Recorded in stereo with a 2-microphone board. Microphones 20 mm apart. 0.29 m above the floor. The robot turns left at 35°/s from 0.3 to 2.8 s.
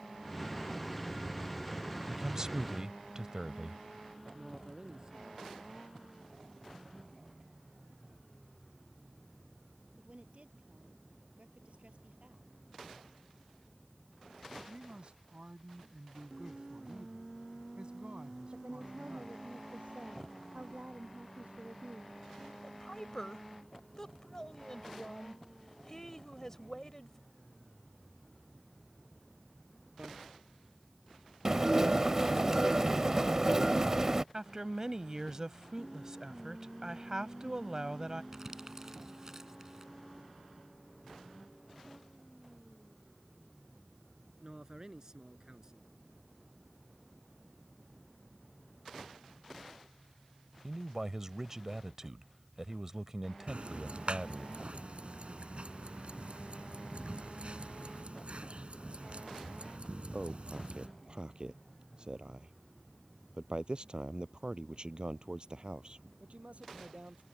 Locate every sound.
2.1 s a man speaking: 25° right (ahead or behind); by 3.8 s 35° right (ahead or behind)
4.3 s a man speaking: 30° right (ahead or behind)
10.0 s a woman speaking: 70° right (ahead or behind)
14.7 s a man speaking: 55° right (ahead or behind)
18.5 s a woman speaking: 80° right
22.6 s a woman speaking: 25° left (ahead or behind)
30.0 s a bicycle bell: 60° right (ahead or behind)
31.4 s dishes clattering: 25° right (ahead or behind)
34.3 s a woman speaking: 30° right (ahead or behind)
38.3 s crumpling: 20° right (ahead or behind)
44.4 s a man speaking: 30° right (ahead or behind)
50.6 s a man speaking: 20° right (ahead or behind)
53.5 s ticking: 60° right (ahead or behind)
60.1 s a man speaking: 45° right (ahead or behind)
66.2 s a man speaking: 80° right